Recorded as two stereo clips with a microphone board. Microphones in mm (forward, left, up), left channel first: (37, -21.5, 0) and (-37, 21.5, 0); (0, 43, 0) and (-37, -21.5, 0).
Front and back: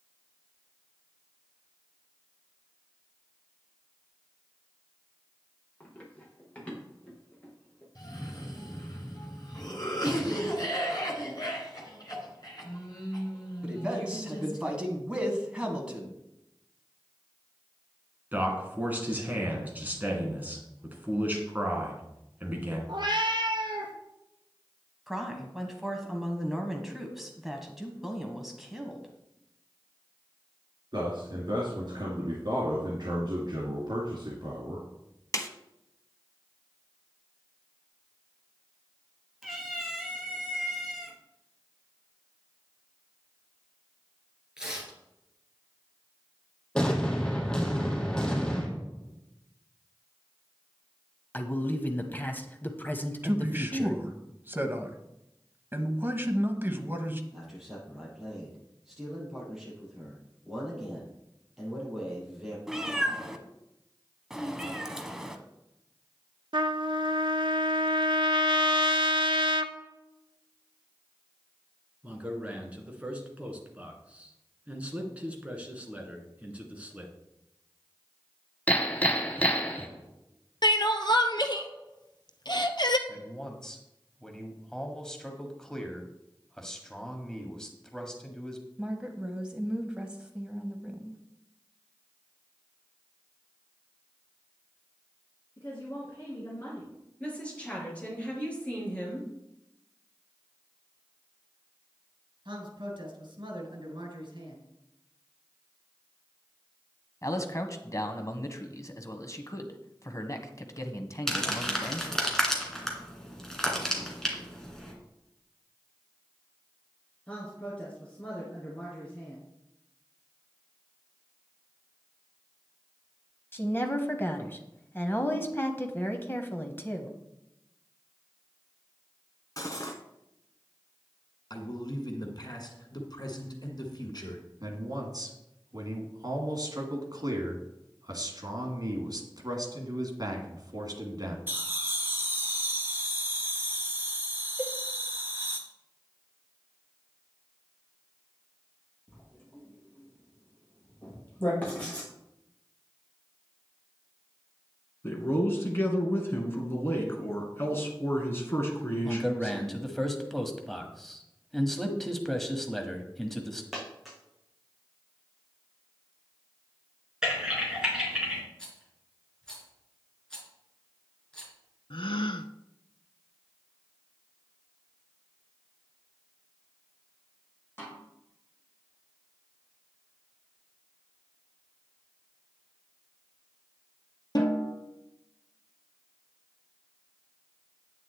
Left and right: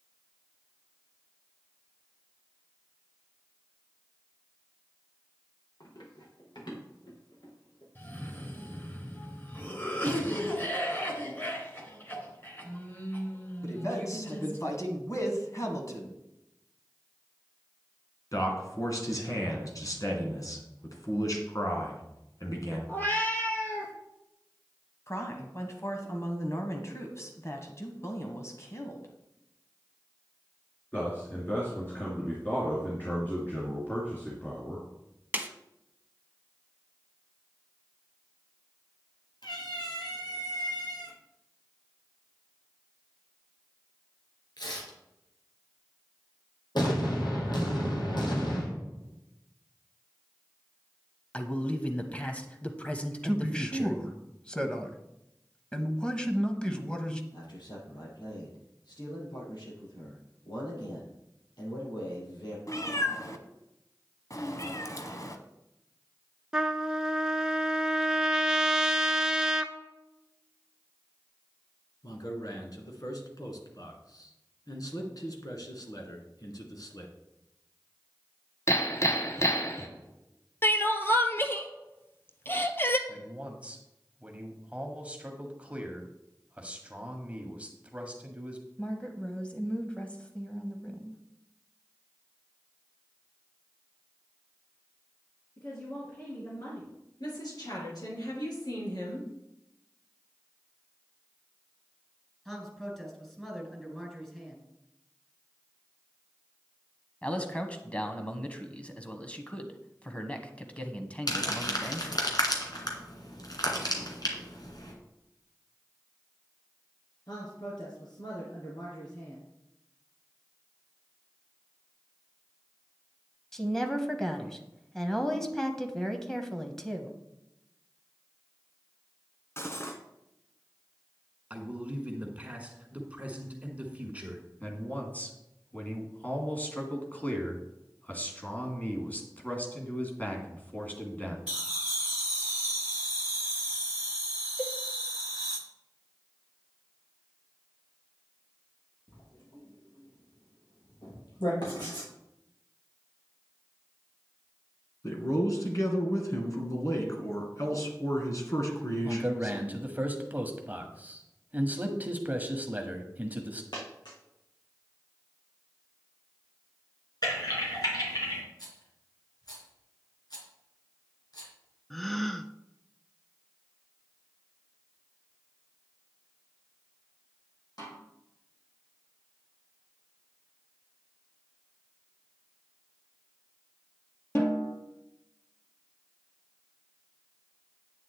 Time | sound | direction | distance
5.8 | running footsteps | 45° left | 4.5 m
8.0 | a cough | 5° left | 3 m
13.6 | a man speaking | 75° left | 2.0 m
18.3 | a man speaking | 85° left | 2.5 m
22.9 | a cat meowing | 120° left | 1.7 m
25.1 | a woman speaking | 65° left | 1.3 m
30.9 | a man speaking | 125° left | 2.5 m
35.3 | a snare drum | 65° right | 0.9 m
39.4 | a cat meowing | 60° left | 2.5 m
44.6 | tearing paper | 70° left | 3 m
46.8 | an explosion | 50° left | 3 m
51.3 | a man speaking | 10° left | 1.1 m
53.2 | a man speaking | 125° left | 1.1 m
57.3 | a man speaking | 65° left | 5.5 m
62.7 | a cat meowing | 65° left | 1.0 m
66.5 | a trumpet | 160° left | 0.6 m
72.0 | a man speaking | 75° left | 2.5 m
78.7 | hammering | 35° left | 1.2 m
80.6 | crying | straight ahead | 0.9 m
83.1 | a man speaking | 100° right | 1.6 m
88.8 | a woman speaking | 95° left | 1.1 m
95.6 | a woman speaking | 25° left | 2.5 m
97.2 | a woman speaking | 45° left | 4.5 m
102.5 | a man speaking | 145° left | 3 m
107.2 | a man speaking | 5° right | 1.3 m
111.3 | crumpling | 55° left | 2.5 m
117.3 | a man speaking | 45° left | 3 m
123.5 | a woman speaking | 15° right | 1.1 m
129.6 | cutlery clinking | 10° left | 1.2 m
131.5 | a man speaking | 55° right | 1.9 m
134.6 | a man speaking | 125° left | 2 m
141.5 | laughter | straight behind | 1.6 m
144.6 | a cowbell | 165° right | 1.1 m
149.1 | writing | 35° left | 4.5 m
151.6 | writing | 45° left | 5 m
155.0 | a man speaking | 30° left | 2.5 m
159.0 | a man speaking | 115° right | 1.3 m
163.7 | a dropped coin | 60° left | 4.5 m
167.2 | typing on a keyboard | 70° left | 3.5 m
168.6 | a rattle | 50° left | 4 m
171.9 | a gasp | 30° right | 0.6 m
177.8 | a snare drum | 35° left | 4.5 m
184.3 | a snare drum | 10° left | 2.5 m